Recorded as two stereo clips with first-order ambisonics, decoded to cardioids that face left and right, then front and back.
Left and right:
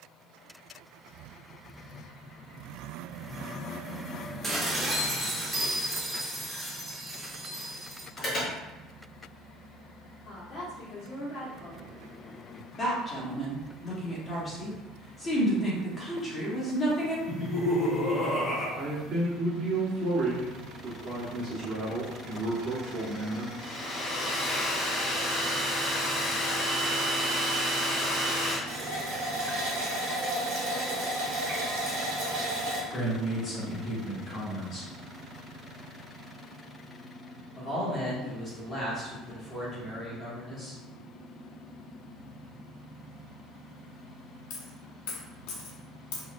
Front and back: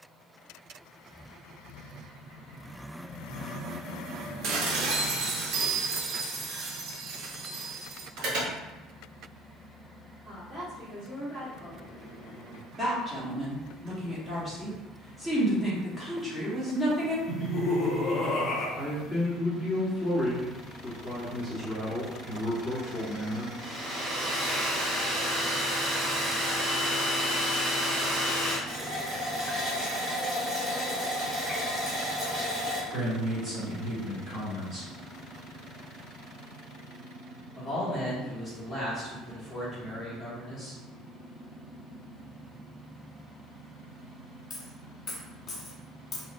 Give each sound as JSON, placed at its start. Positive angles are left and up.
{"t": 4.4, "sound": "dishes clattering", "azimuth_deg": -160, "distance_m": 0.6}
{"t": 8.2, "sound": "an alarm", "azimuth_deg": 150, "distance_m": 1.1}
{"t": 10.2, "sound": "a woman speaking", "azimuth_deg": 95, "distance_m": 1.1}
{"t": 12.8, "sound": "a woman speaking", "azimuth_deg": 120, "distance_m": 0.9}
{"t": 17.3, "sound": "laughter", "azimuth_deg": 50, "distance_m": 1.6}
{"t": 18.8, "sound": "a man speaking", "azimuth_deg": -65, "distance_m": 1.6}
{"t": 23.6, "sound": "a hair dryer", "azimuth_deg": 125, "distance_m": 1.3}
{"t": 28.7, "sound": "a running tap", "azimuth_deg": -90, "distance_m": 1.3}
{"t": 32.9, "sound": "a man speaking", "azimuth_deg": 135, "distance_m": 1.2}
{"t": 37.5, "sound": "a man speaking", "azimuth_deg": 95, "distance_m": 1.1}
{"t": 44.5, "sound": "a dropped coin", "azimuth_deg": 75, "distance_m": 0.9}